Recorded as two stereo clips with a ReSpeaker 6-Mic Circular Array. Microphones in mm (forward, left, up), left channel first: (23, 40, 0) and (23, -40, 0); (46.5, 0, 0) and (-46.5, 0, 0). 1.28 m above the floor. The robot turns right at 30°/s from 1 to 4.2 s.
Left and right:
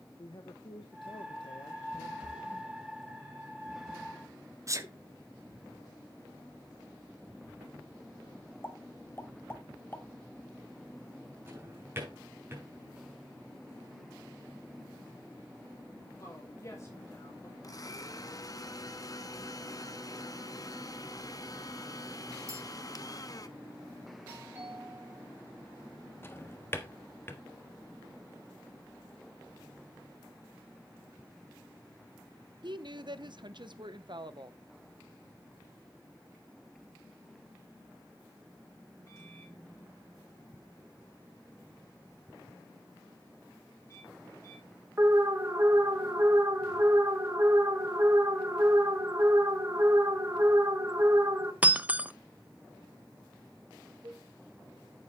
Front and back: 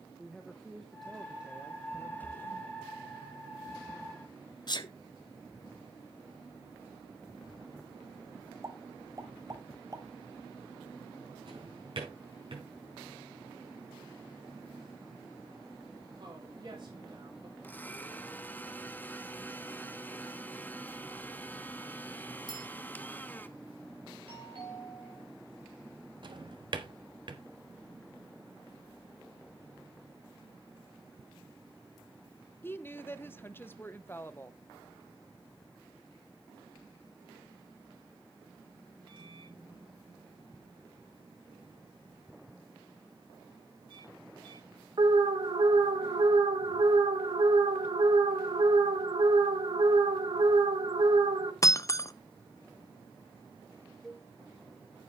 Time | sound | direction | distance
0.2 | a man speaking | 90° left | 1.2 m
2.2 | a splash | 145° left | 6.5 m
4.7 | a sneeze | 40° right | 0.6 m
8.6 | a pop | 145° left | 1.5 m
11.5 | a drawer | 150° right | 5 m
16.2 | a woman speaking | 140° left | 4 m
17.6 | a blender | 65° left | 0.8 m
22.5 | a bell | 140° right | 2.5 m
24.3 | a doorbell | 155° right | 5 m
26.2 | a drawer | 150° left | 1.2 m
32.6 | a woman speaking | 65° right | 0.9 m
39.1 | a microwave | 145° left | 4 m
45.0 | an alarm | 145° right | 1.3 m
51.6 | breaking glass | 30° right | 0.5 m
54.0 | a cowbell | 90° right | 0.9 m